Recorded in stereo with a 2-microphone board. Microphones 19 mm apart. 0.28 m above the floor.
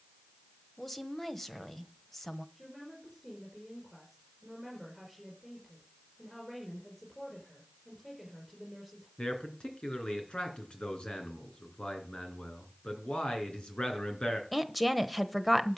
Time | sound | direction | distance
0.8 | a woman speaking | 15° left (ahead or behind) | 1.1 m
2.5 | a woman speaking | 5° left (ahead or behind) | 5 m
9.2 | a man speaking | 55° left (ahead or behind) | 3 m
14.5 | a woman speaking | centre (ahead or behind) | 0.9 m